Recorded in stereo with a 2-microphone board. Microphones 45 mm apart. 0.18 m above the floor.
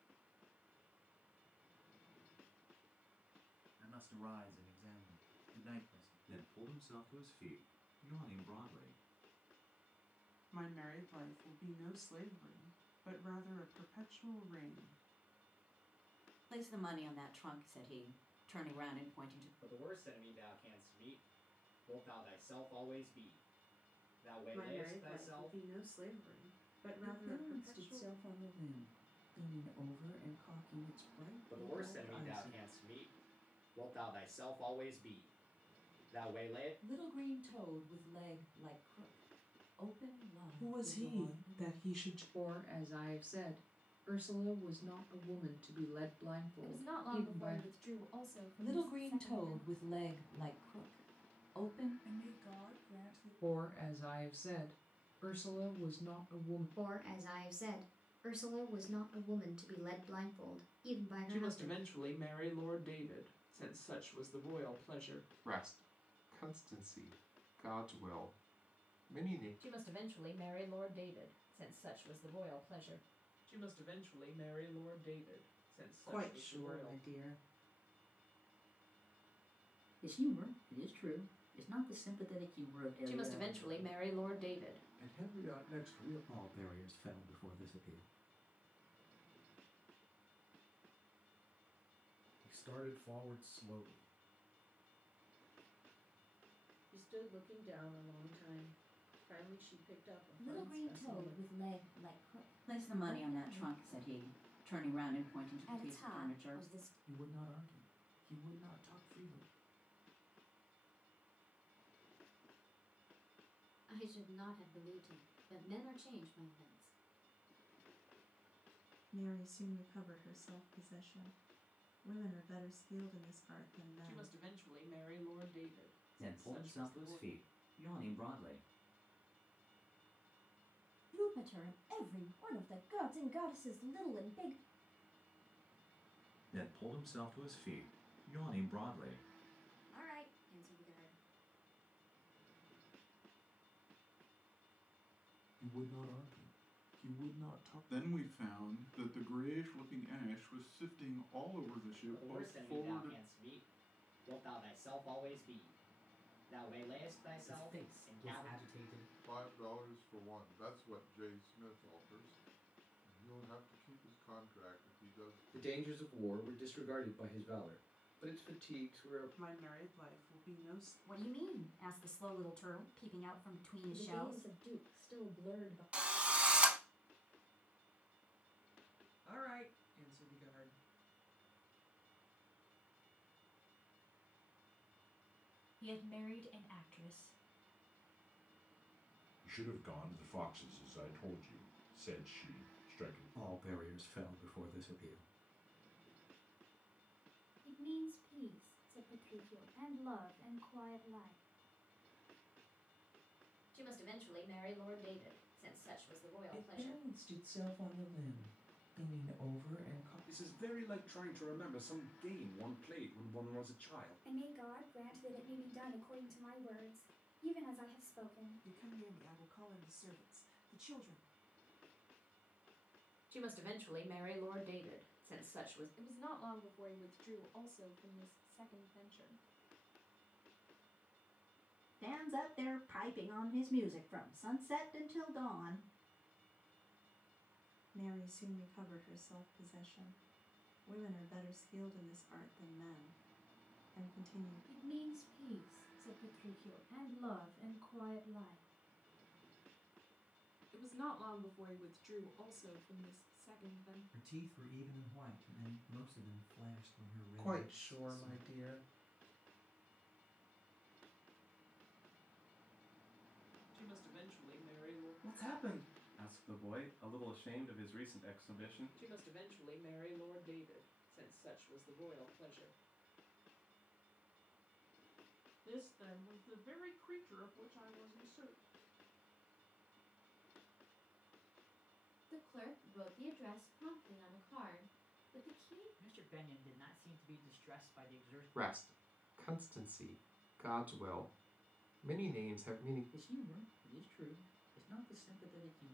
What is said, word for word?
I must arise and examine. Good night, mister. Then pulled himself to his feet, yawning broadly. My married life will be no slavery, but rather a perpetual reign. Place the money on that trunk, said he, turning round and pointing to... But the worst enemy thou canst meet, wilt thou thyself always be. Thou waylayest thyself... will be no slavery, but rather a perpetual... itself on the limb, leaning over and cocking its bright... But the worst enemy thou canst meet, wilt thou thyself always be. Thou waylayest... Little green toad with leg like crook, open wide... Who was he, that he should... For, as I have said, Ursula was not a woman to be led blindfold. It was not long before I withdrew also from Little green toad with leg like crook, open... And may God grant... For, as I have said, Ursula was not a woman... For, as I have said, Ursula was not a woman to be led blindfold, even by her husband. She must eventually marry Lord David, since such was the royal pleasure. Rest, constancy, God's will. Many names. She must eventually marry Lord David, since such was the royal pleasure. She must eventually marry Lord David, since such Quite was sure, the royal... my dear. His humor, it is true, is not the sympathetic humor of Henriot. She must eventually marry Lord David. And Henriot next real all barriers fell before this appeal. He started forward slowly. He stood looking down a long time. Finally, she picked up a little green toad with leg like crook. Place the money on that trunk, said he, turning round and pointing to the piece of furniture. Was this... He would not argue. He would not talk freely. I should not have believed him, but men are changed by events. Mary soon recovered her self-possession. Women are better skilled in this art than men. She must eventually marry Lord David. Then pulled himself to his feet, yawning broadly. Jupiter and every one of the gods and goddesses, little and big. Then pulled himself to his feet, yawning broadly. All right, answered the guard. He would not argue. He would not talk. Then we found that the grayish-looking ash was sifting all over the ship. The worst enemy thou canst meet, wilt thou thyself always be. Thou waylayest thyself His face and agitated. Five dollars for one. That's what J. Smith offers. And he'll have to keep his contract if he does. The dangers of war were disregarded by his valor, but its fatigues were... My married life will be no... What do you mean? Asked the slow little turtle, peeping out from between his shells. The gaze of Duke still blurred behind. All right, answered the guard. He had married an actress. You should have gone to the foxes as I told you, said she, striking. All barriers fell before this appeal. It means peace, said Petruchio, and love and quiet life. She must eventually marry Lord David, since such was the royal it pleasure. It balanced itself on the limb, leaning over and... This is very like trying to remember some game one played when one was a child. And may God grant that it may be done according to my words, even as I have spoken. You come near me, I will call in the servants, the children. She must eventually marry Lord David, since such was... It was not long before he withdrew also from this second venture. Dan's out there piping on his music from sunset until dawn. Mary soon recovered her self-possession. Women are better skilled in this art than men. And continued. It means peace, said Petruchio, and love and quiet life. It was not long before he withdrew also from this second venture. Her teeth were even and white, and most of them flashed from her red. Quite sure, my dear. She must eventually marry Lord... What's happened? Asked the boy, a little ashamed of his recent exhibition. She must eventually marry Lord David, since such was the royal pleasure. This, then, was the very creature of which I was in search. The clerk wrote the address promptly on a card, but the key... Mister Benyon did not seem to be distressed by the exertion. Rest, constancy, God's will. Many names have meaning. His humor, it is true, is not the sympathetic humor.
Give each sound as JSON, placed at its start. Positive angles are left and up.
{"t": 3.8, "sound": "a man speaking", "side_deg": -45, "distance_m": 2.0}
{"t": 6.3, "sound": "a man speaking", "side_deg": 10, "distance_m": 2.0}
{"t": 10.5, "sound": "a woman speaking", "side_deg": 5, "distance_m": 1.0}
{"t": 16.5, "sound": "a woman speaking", "side_deg": 0, "distance_m": 1.0}
{"t": 19.6, "sound": "a man speaking", "side_deg": 20, "distance_m": 1.9}
{"t": 24.5, "sound": "a woman speaking", "side_deg": -35, "distance_m": 3.0}
{"t": 27.0, "sound": "a woman speaking", "side_deg": -30, "distance_m": 1.1}
{"t": 31.5, "sound": "a man speaking", "side_deg": -5, "distance_m": 2.5}
{"t": 36.8, "sound": "a woman speaking", "side_deg": -30, "distance_m": 1.9}
{"t": 40.6, "sound": "a woman speaking", "side_deg": 0, "distance_m": 2.0}
{"t": 42.3, "sound": "a woman speaking", "side_deg": -30, "distance_m": 1.9}
{"t": 46.6, "sound": "a woman speaking", "side_deg": 5, "distance_m": 1.4}
{"t": 48.6, "sound": "a woman speaking", "side_deg": 20, "distance_m": 1.1}
{"t": 52.0, "sound": "a woman speaking", "side_deg": 0, "distance_m": 2.5}
{"t": 53.4, "sound": "a woman speaking", "side_deg": 30, "distance_m": 1.2}
{"t": 56.8, "sound": "a woman speaking", "side_deg": -15, "distance_m": 1.6}
{"t": 61.3, "sound": "a woman speaking", "side_deg": 15, "distance_m": 1.1}
{"t": 65.5, "sound": "a man speaking", "side_deg": -20, "distance_m": 1.1}
{"t": 69.6, "sound": "a woman speaking", "side_deg": -35, "distance_m": 1.6}
{"t": 73.5, "sound": "a woman speaking", "side_deg": 20, "distance_m": 2.0}
{"t": 76.1, "sound": "a woman speaking", "side_deg": 0, "distance_m": 2.5}
{"t": 80.0, "sound": "a man speaking", "side_deg": -30, "distance_m": 1.4}
{"t": 83.1, "sound": "a woman speaking", "side_deg": 5, "distance_m": 1.4}
{"t": 85.0, "sound": "a man speaking", "side_deg": -20, "distance_m": 2.5}
{"t": 86.3, "sound": "a man speaking", "side_deg": 20, "distance_m": 1.5}
{"t": 92.4, "sound": "a man speaking", "side_deg": -35, "distance_m": 3.0}
{"t": 96.9, "sound": "a woman speaking", "side_deg": -40, "distance_m": 2.5}
{"t": 100.4, "sound": "a woman speaking", "side_deg": 35, "distance_m": 2.0}
{"t": 102.7, "sound": "a woman speaking", "side_deg": 5, "distance_m": 1.4}
{"t": 105.7, "sound": "a woman speaking", "side_deg": 15, "distance_m": 1.0}
{"t": 107.1, "sound": "a man speaking", "side_deg": -25, "distance_m": 1.4}
{"t": 113.9, "sound": "a woman speaking", "side_deg": 0, "distance_m": 2.5}
{"t": 119.1, "sound": "a woman speaking", "side_deg": 0, "distance_m": 2.0}
{"t": 124.0, "sound": "a woman speaking", "side_deg": -15, "distance_m": 1.2}
{"t": 126.2, "sound": "a man speaking", "side_deg": 0, "distance_m": 1.7}
{"t": 131.1, "sound": "a woman speaking", "side_deg": -20, "distance_m": 1.0}
{"t": 136.5, "sound": "a man speaking", "side_deg": 0, "distance_m": 2.0}
{"t": 139.9, "sound": "a woman speaking", "side_deg": 5, "distance_m": 1.4}
{"t": 145.6, "sound": "a man speaking", "side_deg": -15, "distance_m": 1.3}
{"t": 147.9, "sound": "a man speaking", "side_deg": 0, "distance_m": 1.2}
{"t": 152.1, "sound": "a man speaking", "side_deg": -20, "distance_m": 2.0}
{"t": 157.5, "sound": "a man speaking", "side_deg": -25, "distance_m": 3.0}
{"t": 159.3, "sound": "a man speaking", "side_deg": 30, "distance_m": 2.0}
{"t": 165.5, "sound": "a man speaking", "side_deg": 15, "distance_m": 2.5}
{"t": 169.4, "sound": "a woman speaking", "side_deg": 10, "distance_m": 1.8}
{"t": 171.1, "sound": "a woman speaking", "side_deg": 20, "distance_m": 1.1}
{"t": 173.9, "sound": "a woman speaking", "side_deg": 15, "distance_m": 2.0}
{"t": 175.9, "sound": "a drill", "side_deg": -25, "distance_m": 0.5}
{"t": 179.2, "sound": "a woman speaking", "side_deg": -5, "distance_m": 3.0}
{"t": 185.8, "sound": "a woman speaking", "side_deg": 25, "distance_m": 1.5}
{"t": 189.4, "sound": "a man speaking", "side_deg": -10, "distance_m": 1.6}
{"t": 193.3, "sound": "a man speaking", "side_deg": -10, "distance_m": 1.6}
{"t": 197.6, "sound": "a woman speaking", "side_deg": -35, "distance_m": 1.3}
{"t": 203.7, "sound": "a woman speaking", "side_deg": 25, "distance_m": 3.0}
{"t": 206.5, "sound": "a woman speaking", "side_deg": -35, "distance_m": 2.5}
{"t": 210.3, "sound": "a man speaking", "side_deg": 30, "distance_m": 2.5}
{"t": 214.2, "sound": "a woman speaking", "side_deg": 10, "distance_m": 2.5}
{"t": 218.6, "sound": "a woman speaking", "side_deg": -10, "distance_m": 1.2}
{"t": 223.3, "sound": "a woman speaking", "side_deg": -40, "distance_m": 1.4}
{"t": 226.0, "sound": "a woman speaking", "side_deg": 20, "distance_m": 1.1}
{"t": 232.0, "sound": "a woman speaking", "side_deg": -25, "distance_m": 1.3}
{"t": 237.9, "sound": "a woman speaking", "side_deg": 15, "distance_m": 1.2}
{"t": 244.7, "sound": "a woman speaking", "side_deg": -5, "distance_m": 2.5}
{"t": 250.7, "sound": "a woman speaking", "side_deg": 0, "distance_m": 1.6}
{"t": 254.1, "sound": "a man speaking", "side_deg": -15, "distance_m": 3.0}
{"t": 257.4, "sound": "a woman speaking", "side_deg": 0, "distance_m": 2.0}
{"t": 263.7, "sound": "a woman speaking", "side_deg": -5, "distance_m": 1.9}
{"t": 265.2, "sound": "a man speaking", "side_deg": 30, "distance_m": 2.5}
{"t": 269.0, "sound": "a woman speaking", "side_deg": 25, "distance_m": 2.5}
{"t": 275.6, "sound": "a woman speaking", "side_deg": -20, "distance_m": 1.6}
{"t": 282.3, "sound": "a woman speaking", "side_deg": 0, "distance_m": 2.5}
{"t": 286.0, "sound": "a man speaking", "side_deg": -25, "distance_m": 2.0}
{"t": 288.6, "sound": "a man speaking", "side_deg": -35, "distance_m": 1.2}
{"t": 293.1, "sound": "a man speaking", "side_deg": 5, "distance_m": 2.0}